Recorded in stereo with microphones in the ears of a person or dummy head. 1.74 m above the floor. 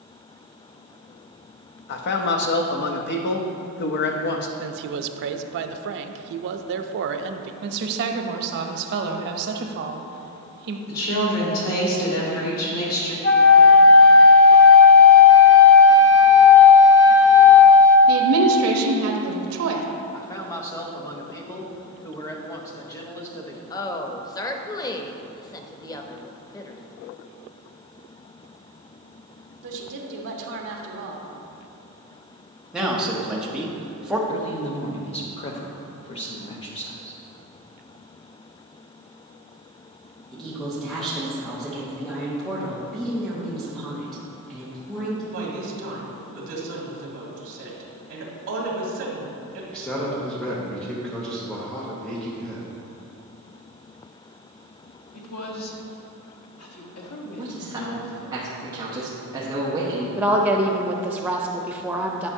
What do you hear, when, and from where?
1.9 s a man speaking: 65° left (ahead or behind), 0.7 m
4.6 s a man speaking: 70° right (ahead or behind), 0.5 m
7.6 s a woman speaking: 65° right (ahead or behind), 0.6 m
10.9 s a woman speaking: 80° left, 2.5 m
13.2 s a flute: 50° left (ahead or behind), 0.8 m
18.1 s a woman speaking: 85° right, 0.8 m
20.1 s a man speaking: 25° left (ahead or behind), 0.7 m
23.7 s a woman speaking: 15° left (ahead or behind), 0.6 m
29.6 s a woman speaking: 55° right (ahead or behind), 0.7 m
32.7 s a man speaking: centre (ahead or behind), 0.8 m
34.3 s a man speaking: 35° left (ahead or behind), 0.6 m
40.3 s a woman speaking: 10° left (ahead or behind), 0.7 m
45.3 s a woman speaking: 65° right (ahead or behind), 1.9 m
49.7 s a man speaking: 10° left (ahead or behind), 0.6 m
55.1 s a woman speaking: 85° left, 1.2 m
57.4 s a man speaking: 10° right (ahead or behind), 1.0 m
60.2 s a woman speaking: 15° right (ahead or behind), 0.5 m